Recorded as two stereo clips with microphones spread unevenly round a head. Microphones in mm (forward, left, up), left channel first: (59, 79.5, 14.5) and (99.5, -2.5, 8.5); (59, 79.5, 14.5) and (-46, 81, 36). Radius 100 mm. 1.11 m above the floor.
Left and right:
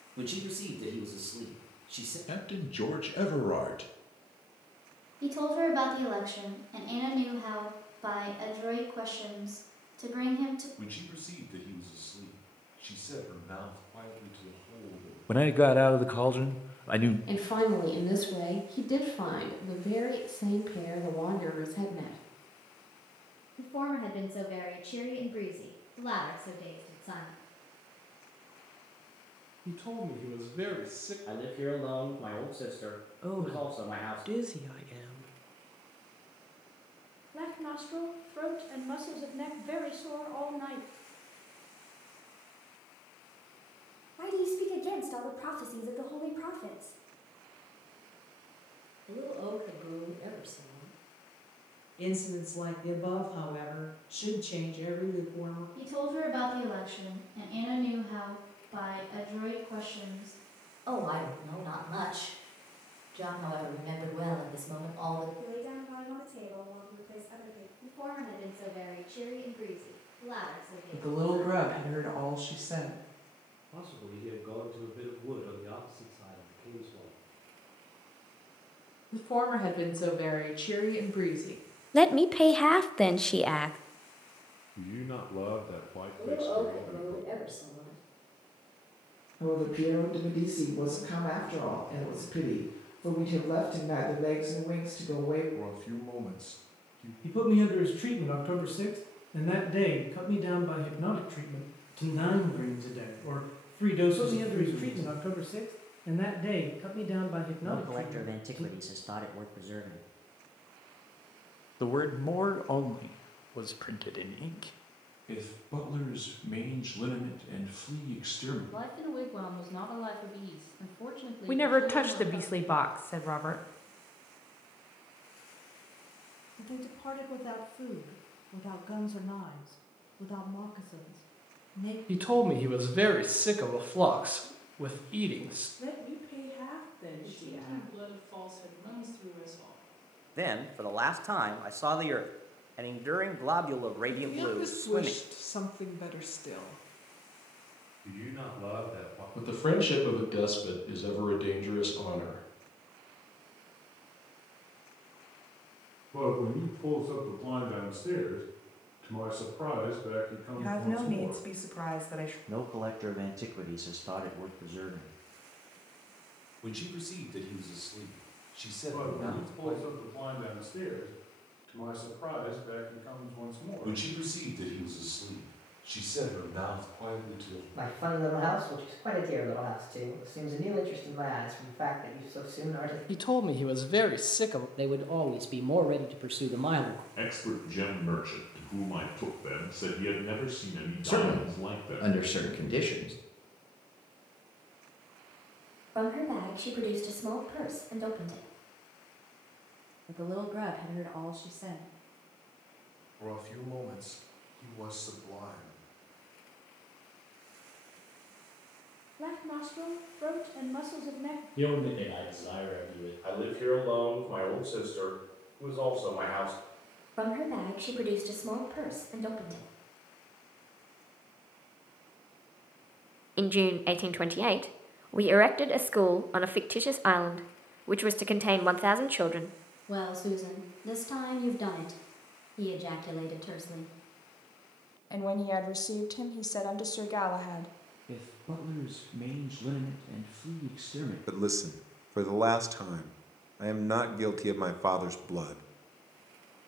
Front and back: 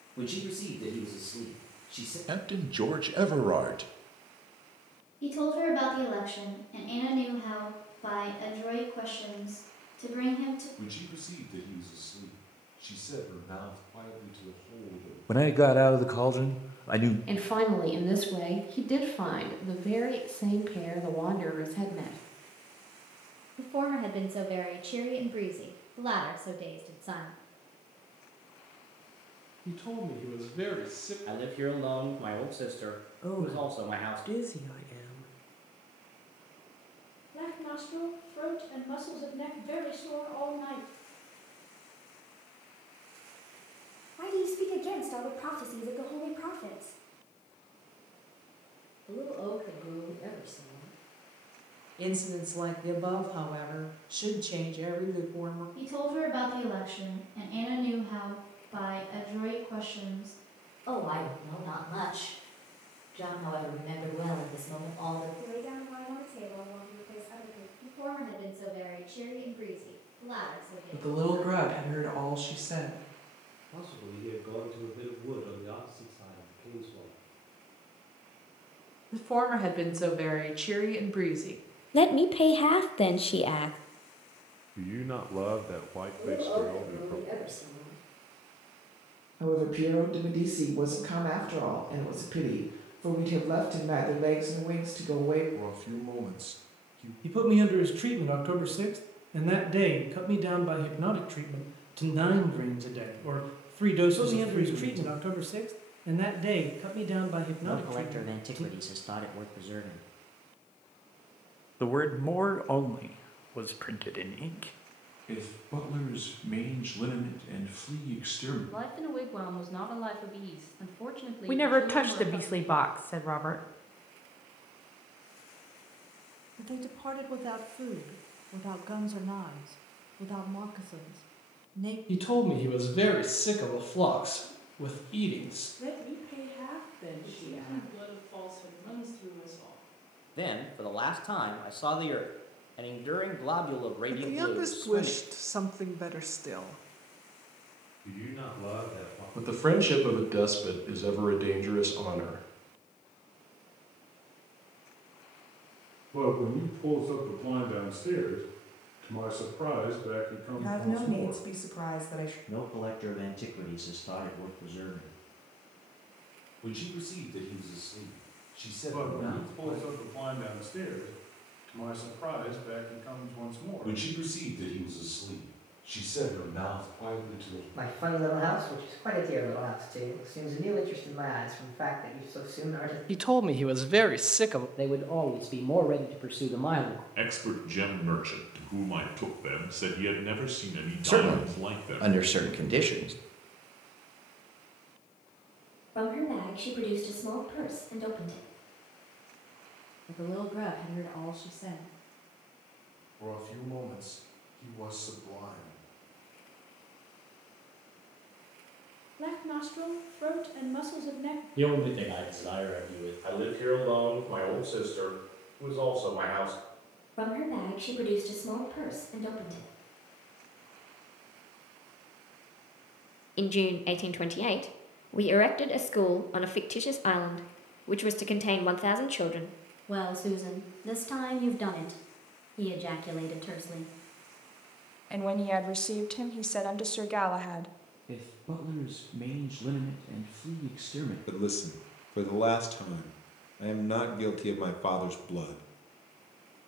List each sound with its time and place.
0.2 s a man speaking: 60° right, 1.5 m
2.3 s a man speaking: 130° left, 0.8 m
5.2 s a woman speaking: 20° right, 2.5 m
10.8 s a man speaking: 45° left, 2.5 m
15.3 s a man speaking: 45° left, 0.6 m
17.3 s a woman speaking: 75° left, 1.9 m
23.6 s a woman speaking: 140° left, 0.7 m
29.6 s a man speaking: 60° right, 0.8 m
31.3 s a man speaking: 170° right, 0.6 m
33.2 s a woman speaking: 5° left, 0.7 m
37.3 s a woman speaking: 10° left, 1.1 m
44.2 s a woman speaking: 60° left, 2.5 m
49.1 s a woman speaking: 70° right, 1.2 m
52.0 s a woman speaking: 130° left, 1.5 m
55.8 s a woman speaking: 110° right, 3.5 m
60.9 s a woman speaking: 40° right, 3.5 m
65.4 s a woman speaking: 110° right, 2.5 m
67.8 s a woman speaking: 155° right, 2.5 m
70.9 s a woman speaking: 130° right, 1.5 m
73.7 s a man speaking: 130° right, 1.0 m
79.1 s a woman speaking: 90° left, 1.1 m
81.9 s a woman speaking: 30° left, 0.5 m
84.8 s a man speaking: 100° left, 0.6 m
86.2 s a woman speaking: 155° right, 3.5 m
89.4 s a woman speaking: 160° left, 1.1 m
95.5 s a man speaking: 160° right, 0.8 m
97.2 s a man speaking: 150° left, 1.2 m
104.1 s a man speaking: 165° right, 0.8 m
107.6 s a man speaking: 120° right, 0.6 m
111.8 s a man speaking: 70° left, 0.7 m
115.3 s a man speaking: 70° left, 1.3 m
118.7 s a woman speaking: 80° left, 1.3 m
121.5 s a woman speaking: 55° left, 0.6 m
126.6 s a woman speaking: 135° left, 0.9 m
132.1 s a man speaking: 10° left, 1.0 m
135.8 s a woman speaking: 65° left, 3 m
137.2 s a woman speaking: 30° right, 3 m
140.4 s a man speaking: 10° right, 0.6 m
144.1 s a woman speaking: 115° left, 0.8 m
148.0 s a man speaking: straight ahead, 3 m
149.3 s a man speaking: 110° left, 1.5 m
156.1 s a man speaking: 140° right, 3.5 m
160.6 s a woman speaking: 40° left, 1.8 m
162.5 s a man speaking: 10° right, 0.8 m
166.6 s a man speaking: 30° left, 3.5 m
168.9 s a man speaking: 75° left, 2.5 m
173.8 s a man speaking: 50° right, 3 m
177.8 s a man speaking: 110° right, 1.9 m
183.1 s a man speaking: 90° left, 0.5 m
184.8 s a man speaking: 80° right, 0.5 m
187.2 s a man speaking: straight behind, 0.9 m
191.0 s a man speaking: 145° left, 0.9 m
195.9 s a woman speaking: 10° right, 3.5 m
200.1 s a woman speaking: 25° right, 0.8 m
203.2 s a man speaking: 40° left, 3.5 m
209.2 s a woman speaking: 135° right, 0.8 m
211.6 s a man speaking: 140° left, 1.0 m
213.2 s a man speaking: 145° right, 4 m
217.2 s a woman speaking: straight ahead, 2.5 m
223.4 s a woman speaking: 10° left, 0.5 m
229.9 s a woman speaking: 70° left, 1.8 m
235.1 s a woman speaking: 75° left, 0.7 m
238.1 s a man speaking: 115° right, 0.5 m
241.3 s a man speaking: 10° right, 0.7 m